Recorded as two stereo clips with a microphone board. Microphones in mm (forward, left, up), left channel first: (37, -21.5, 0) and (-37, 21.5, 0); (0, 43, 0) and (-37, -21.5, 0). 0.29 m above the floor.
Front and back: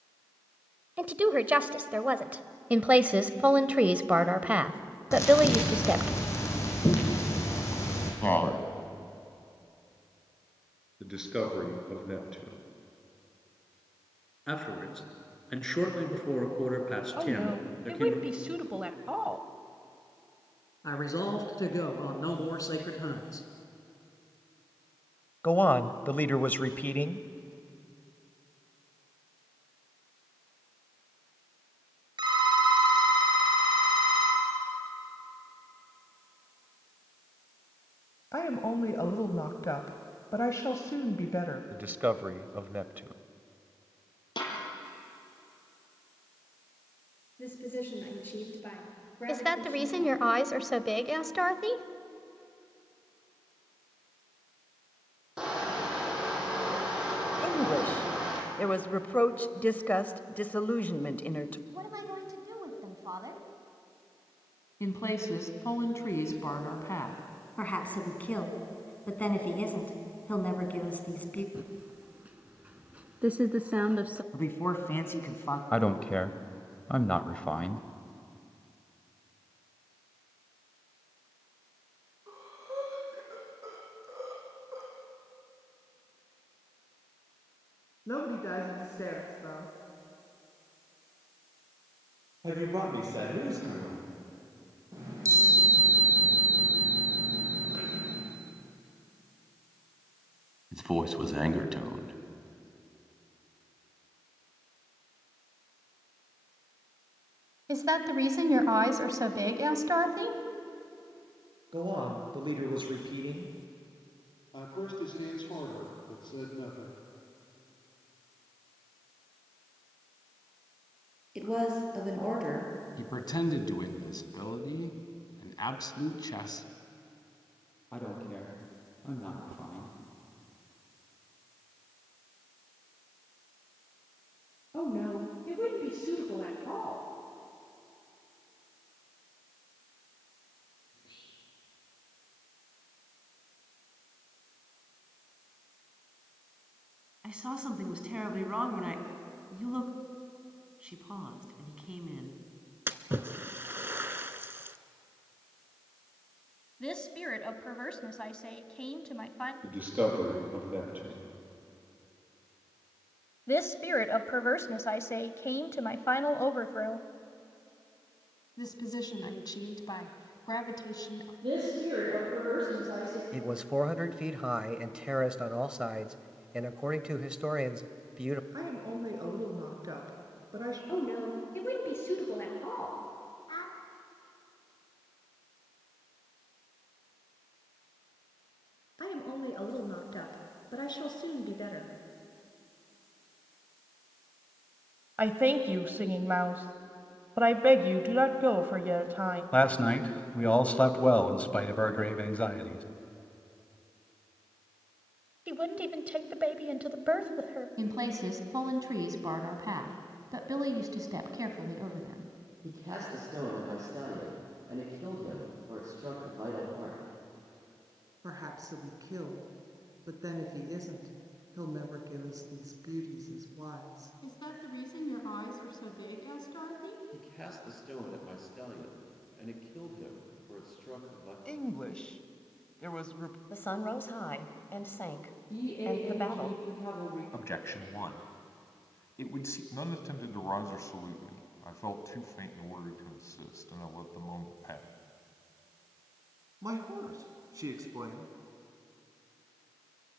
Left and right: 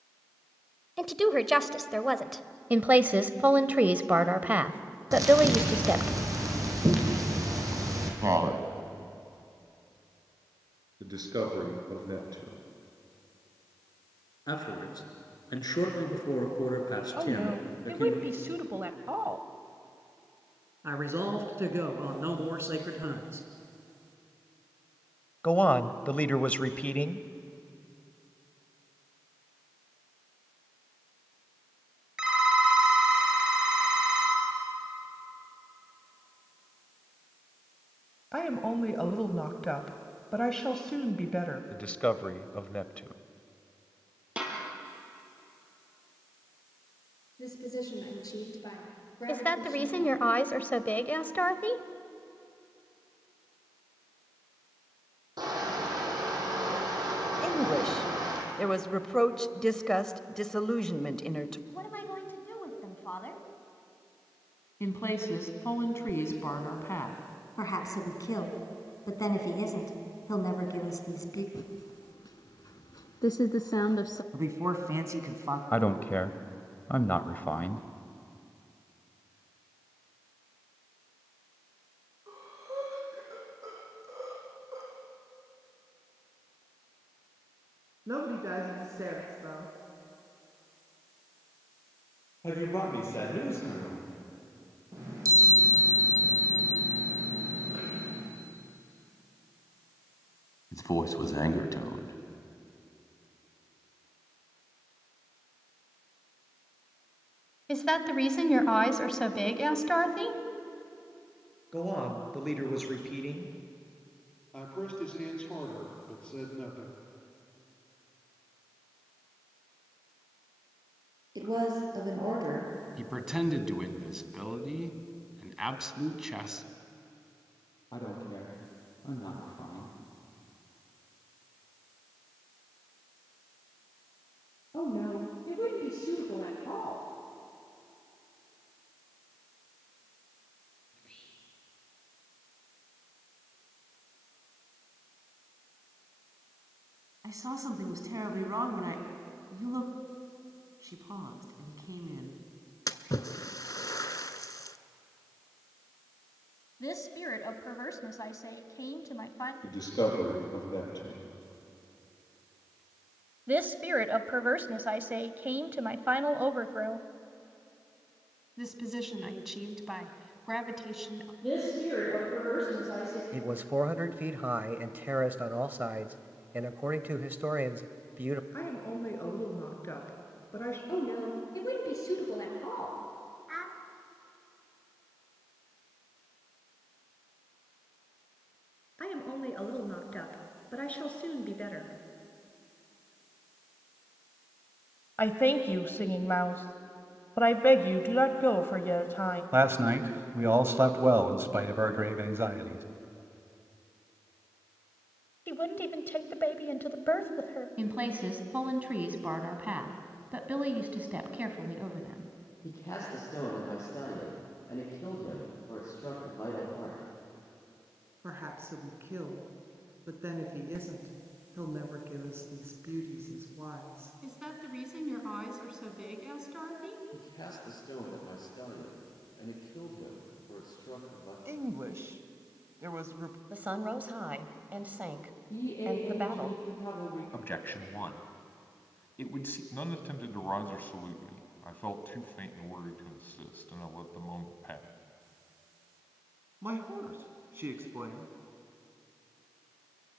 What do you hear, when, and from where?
1.0 s a woman speaking: 150° left, 0.9 m
2.7 s a woman speaking: 160° right, 1.0 m
5.1 s a thud: 85° right, 5 m
8.2 s a man speaking: 90° right, 2 m
11.0 s a man speaking: 130° right, 4.5 m
14.5 s a man speaking: 55° left, 4 m
17.2 s a woman speaking: 145° right, 1.1 m
20.8 s a man speaking: 70° right, 3 m
25.4 s a man speaking: 15° left, 1.0 m
32.2 s a phone ringing: 165° left, 4.5 m
38.3 s a woman speaking: 20° right, 1.2 m
41.7 s a man speaking: 110° left, 1.0 m
44.4 s a snare drum: 50° right, 6.5 m
47.4 s a woman speaking: 35° left, 6 m
49.3 s a woman speaking: 55° left, 0.9 m
55.4 s crushing: 130° right, 6.5 m
57.4 s a woman speaking: 5° right, 1.1 m
61.7 s a woman speaking: 115° left, 2.5 m
64.8 s a woman speaking: 15° left, 3 m
67.6 s a woman speaking: 35° left, 3 m
71.5 s typing on a keyboard: 80° left, 0.8 m
74.3 s a man speaking: 85° right, 2.0 m
75.7 s a man speaking: 30° left, 1.0 m
82.3 s breathing: 160° right, 7.5 m
88.1 s a woman speaking: 80° right, 3 m
92.4 s a man speaking: 110° left, 8.5 m
94.9 s a chime: 160° right, 9 m
100.7 s a man speaking: 70° left, 2 m
107.7 s a woman speaking: 140° left, 1.8 m
111.7 s a man speaking: 150° left, 4.5 m
114.5 s a man speaking: 15° right, 6.5 m
121.3 s a woman speaking: 130° right, 7 m
123.0 s a man speaking: 35° right, 2 m
127.9 s a man speaking: 45° left, 8.5 m
134.7 s a woman speaking: 35° left, 4.5 m
140.9 s whispering: 15° right, 5.5 m
147.2 s a woman speaking: 135° right, 3 m
152.9 s a splash: 90° left, 0.8 m
156.8 s a woman speaking: 45° left, 1.8 m
159.6 s a man speaking: 80° left, 8 m
163.5 s a woman speaking: 70° right, 1.2 m
168.6 s a woman speaking: 35° right, 2.5 m
171.4 s a woman speaking: 150° left, 8 m
173.3 s a man speaking: 145° right, 1.0 m
178.5 s a woman speaking: 110° left, 5 m
180.9 s a woman speaking: 30° left, 6.5 m
183.5 s a child speaking: 30° right, 3 m
189.0 s a woman speaking: 10° right, 3.5 m
195.2 s a woman speaking: 95° left, 1.3 m
199.5 s a man speaking: 95° right, 1.6 m
205.5 s a woman speaking: 90° left, 1.6 m
207.8 s a woman speaking: straight behind, 2 m
212.6 s a man speaking: 115° left, 7.5 m
218.2 s a woman speaking: 170° right, 4 m
224.2 s a woman speaking: 40° right, 3.5 m
227.1 s a man speaking: 55° left, 7 m
231.4 s a woman speaking: 100° right, 1.4 m
233.5 s a woman speaking: 70° right, 1.8 m
235.5 s a woman speaking: 25° left, 5 m
237.3 s a man speaking: 10° left, 2.5 m
239.7 s a man speaking: 5° left, 2 m
246.6 s a man speaking: 170° right, 2.5 m